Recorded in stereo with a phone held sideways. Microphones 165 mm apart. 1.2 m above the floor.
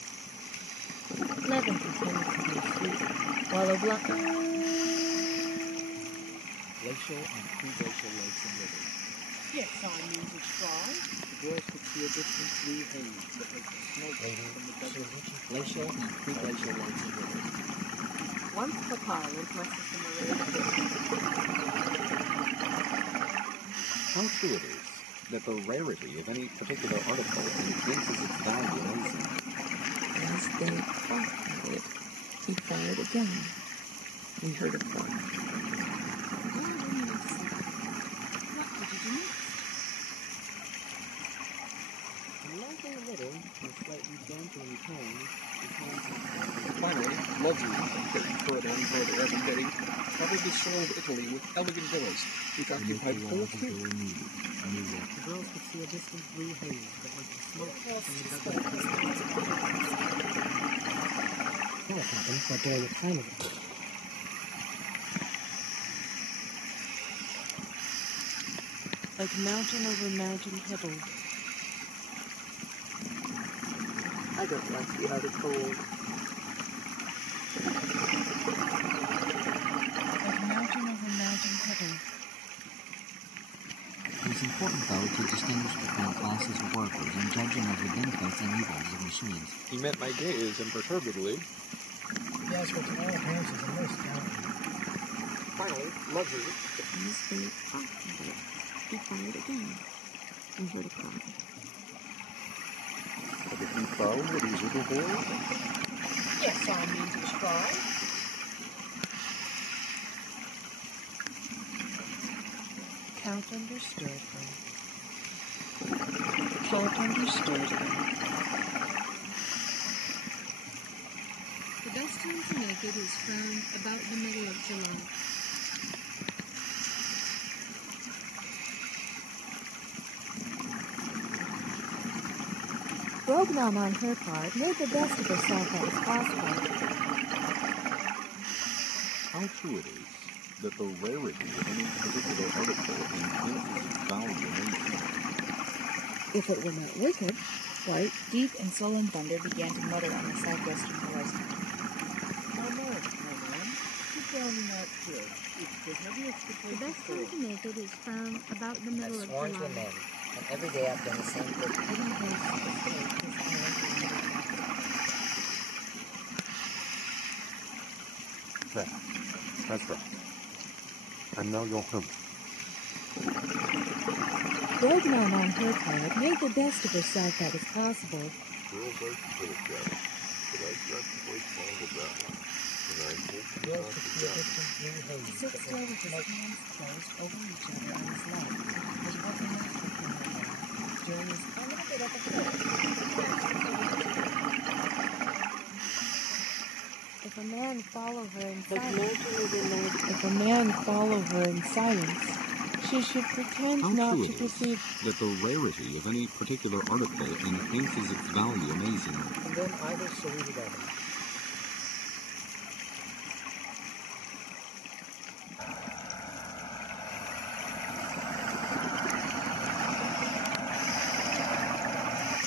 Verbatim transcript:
Levin pretended to be asleep, while Oblaka... Glacial and pre-glacial lakes and rivers. Yes, our music strong. The boys could see a distant blue haze that was the smoke from the desert. Glacial and pre-glacial lakes and rivers. Once Papa went my sister Maria. How true it is that the rarity of any particular article increases its value amazingly. As they fired, he fired again. We heard a cry. Finally, luxury, getting further and further every day, covered the soil of Italy with elegant villas, which occupied whole fields. The girls could see a distant blue haze that was the smoke from the desert. That happened, but during the time of it. Like mountain over mountain pebble. I don't like the outer cold. Like mountain over mountain pebble. It is important, though, to distinguish between classes of workers in judging of the benefits and evils of machines. He met my gaze imperturbably. Yes, but to all appearances, a most talented. Finally, luxury. As they talked about it, he fired again. We heard a cry. Have you found what these little boys? Yes, I mean to try. Count understood them. Count understood them. The best time to make it is found about the middle of July. Rognan, on her part, made the best of herself as possible. How true it is that the rarity of any particular article increases its value amazingly. If it were not wicked, white, deep, and sullen thunder began to mutter on the southwestern horizon. Now, Mark, my man, sit down in that chair. It's the heaviest to take the best time to make it is found about the middle of July. I've sworn to men, and every day I've done the same for hidden place to stay. There. That's right. And now you're home. Rognan, on her part, made the best of herself that was possible. Girls like to put it down, but I got quite fond of that one. And I hope you got it down. Sit still with his hands closed over each other on his lap, was walking up the corner during his a little bit up a hill. If a man follow her in silence, if a man follow her in silence, she should pretend How not to perceive that the rarity of any particular article enhances its value amazingly. And then either saluted other.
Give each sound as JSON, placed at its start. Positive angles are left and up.
{"t": 1.5, "sound": "a woman speaking", "side_deg": -5}
{"t": 4.1, "sound": "a guitar", "side_deg": 70}
{"t": 6.8, "sound": "a man speaking", "side_deg": 45}
{"t": 9.5, "sound": "a woman speaking", "side_deg": -55}
{"t": 11.3, "sound": "a man speaking", "side_deg": 60}
{"t": 14.2, "sound": "a man speaking", "side_deg": 35}
{"t": 15.5, "sound": "a man speaking", "side_deg": -40}
{"t": 18.5, "sound": "a woman speaking", "side_deg": 10}
{"t": 24.1, "sound": "a man speaking", "side_deg": -50}
{"t": 30.1, "sound": "a woman speaking", "side_deg": -85}
{"t": 36.5, "sound": "a woman speaking", "side_deg": 75}
{"t": 42.4, "sound": "a woman speaking", "side_deg": 55}
{"t": 46.8, "sound": "a man speaking", "side_deg": 70}
{"t": 52.8, "sound": "a man speaking", "side_deg": 15}
{"t": 55.2, "sound": "a man speaking", "side_deg": 15}
{"t": 57.6, "sound": "a woman speaking", "side_deg": 60}
{"t": 61.9, "sound": "a man speaking", "side_deg": -60}
{"t": 63.4, "sound": "a gunshot", "side_deg": -35}
{"t": 69.2, "sound": "a woman speaking", "side_deg": -5}
{"t": 74.4, "sound": "a woman speaking", "side_deg": 20}
{"t": 80.2, "sound": "a woman speaking", "side_deg": 85}
{"t": 84.2, "sound": "a man speaking", "side_deg": 30}
{"t": 89.7, "sound": "a man speaking", "side_deg": 10}
{"t": 92.5, "sound": "a man speaking", "side_deg": 80}
{"t": 95.6, "sound": "a man speaking", "side_deg": -20}
{"t": 96.9, "sound": "a woman speaking", "side_deg": 35}
{"t": 103.5, "sound": "a man speaking", "side_deg": 45}
{"t": 106.4, "sound": "a woman speaking", "side_deg": 40}
{"t": 113.1, "sound": "a woman speaking", "side_deg": 10}
{"t": 116.5, "sound": "a woman speaking", "side_deg": 35}
{"t": 121.8, "sound": "a woman speaking", "side_deg": 70}
{"t": 133.3, "sound": "a woman speaking", "side_deg": -20}
{"t": 139.3, "sound": "a man speaking", "side_deg": -30}
{"t": 146.3, "sound": "a woman speaking", "side_deg": 60}
{"t": 148.3, "sound": "a woman speaking", "side_deg": -50}
{"t": 152.5, "sound": "a man speaking", "side_deg": -85}
{"t": 156.7, "sound": "a woman speaking", "side_deg": 5}
{"t": 159.0, "sound": "a man speaking", "side_deg": 0}
{"t": 161.9, "sound": "a woman speaking", "side_deg": -75}
{"t": 168.7, "sound": "a man speaking", "side_deg": -20}
{"t": 174.8, "sound": "a woman speaking", "side_deg": 65}
{"t": 178.7, "sound": "a man speaking", "side_deg": 0}
{"t": 183.6, "sound": "a man speaking", "side_deg": 40}
{"t": 185.2, "sound": "a woman speaking", "side_deg": 80}
{"t": 191.6, "sound": "a woman speaking", "side_deg": 85}
{"t": 197.2, "sound": "a woman speaking", "side_deg": 20}
{"t": 198.7, "sound": "a woman speaking", "side_deg": 50}
{"t": 200.1, "sound": "a woman speaking", "side_deg": -35}
{"t": 203.8, "sound": "a man speaking", "side_deg": 40}
{"t": 209.4, "sound": "a man speaking", "side_deg": 5}
{"t": 215.6, "sound": "a bird", "side_deg": 25}